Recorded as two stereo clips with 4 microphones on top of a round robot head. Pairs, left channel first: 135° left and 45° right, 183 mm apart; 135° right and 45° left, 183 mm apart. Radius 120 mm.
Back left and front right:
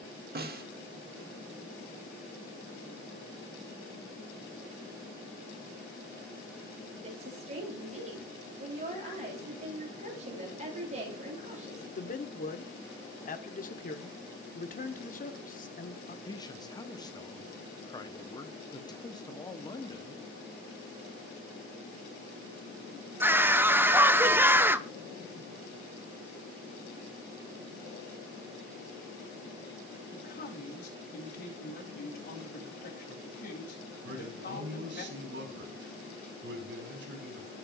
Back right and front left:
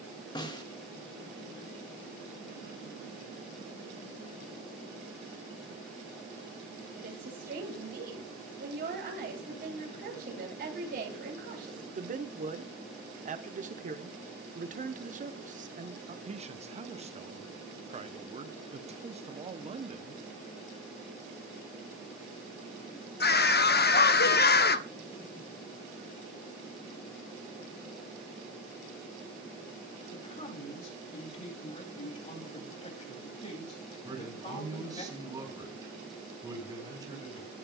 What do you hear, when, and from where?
0.3 s a snare drum: 70° right, 2.5 m
7.0 s a woman speaking: 5° left, 9 m
11.9 s a man speaking: 90° left, 1.4 m
16.2 s a man speaking: 75° left, 1.2 m
23.2 s a scream: 125° right, 1.3 m
30.1 s a man speaking: 170° left, 8.5 m
34.0 s a man speaking: 20° right, 7 m